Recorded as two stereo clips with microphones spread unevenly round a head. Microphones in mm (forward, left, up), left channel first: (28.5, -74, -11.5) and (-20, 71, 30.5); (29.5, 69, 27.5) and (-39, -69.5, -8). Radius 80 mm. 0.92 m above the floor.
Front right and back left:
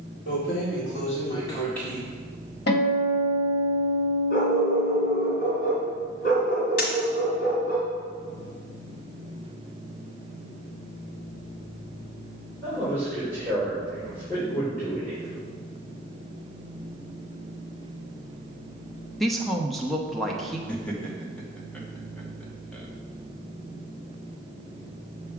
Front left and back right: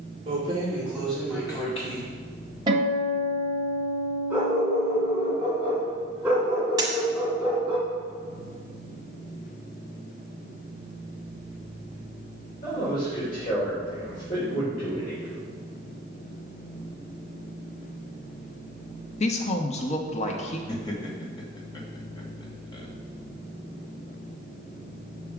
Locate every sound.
0.3 s keys jangling: 60° right, 2.5 m; by 2.0 s 15° left, 2 m
2.7 s a guitar: 50° right, 2.5 m
4.3 s a dog barking: 30° right, 2.5 m
6.8 s a dropped coin: 45° right, 1.2 m
12.6 s a man speaking: straight ahead, 3 m
19.2 s a woman speaking: 10° left, 0.8 m
20.7 s laughter: 5° right, 1.3 m